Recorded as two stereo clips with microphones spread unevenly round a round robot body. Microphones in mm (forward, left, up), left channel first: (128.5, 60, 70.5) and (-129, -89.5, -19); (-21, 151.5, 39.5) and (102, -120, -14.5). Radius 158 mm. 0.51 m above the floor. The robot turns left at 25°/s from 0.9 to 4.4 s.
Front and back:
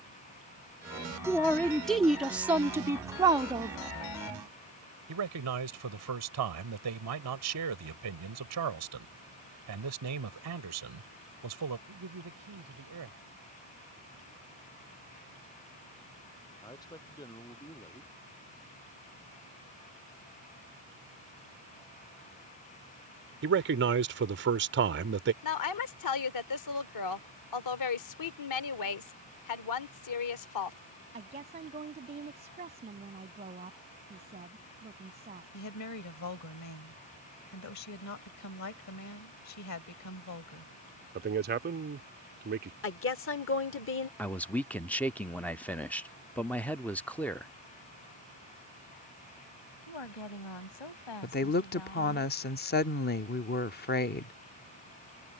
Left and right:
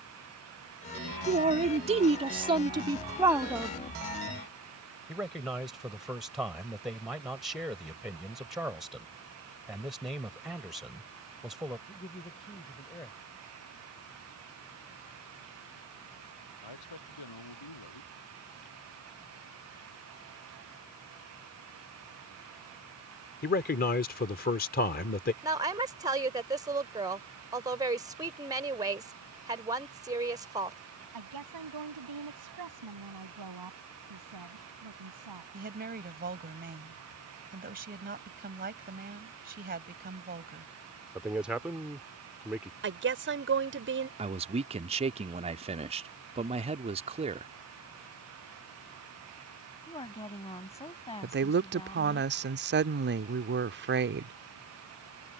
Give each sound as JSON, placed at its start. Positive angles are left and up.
{"t": 1.3, "sound": "a man speaking", "azimuth_deg": -70}
{"t": 5.1, "sound": "a man speaking", "azimuth_deg": -150}
{"t": 11.9, "sound": "a man speaking", "azimuth_deg": -165}
{"t": 16.6, "sound": "a man speaking", "azimuth_deg": 110}
{"t": 23.4, "sound": "a man speaking", "azimuth_deg": 180}
{"t": 25.4, "sound": "a woman speaking", "azimuth_deg": 5}
{"t": 31.1, "sound": "a woman speaking", "azimuth_deg": -85}
{"t": 35.5, "sound": "a woman speaking", "azimuth_deg": -10}
{"t": 41.1, "sound": "a man speaking", "azimuth_deg": -140}
{"t": 42.8, "sound": "a woman speaking", "azimuth_deg": -25}
{"t": 44.2, "sound": "a man speaking", "azimuth_deg": -80}
{"t": 49.9, "sound": "a woman speaking", "azimuth_deg": 40}
{"t": 51.2, "sound": "a woman speaking", "azimuth_deg": -35}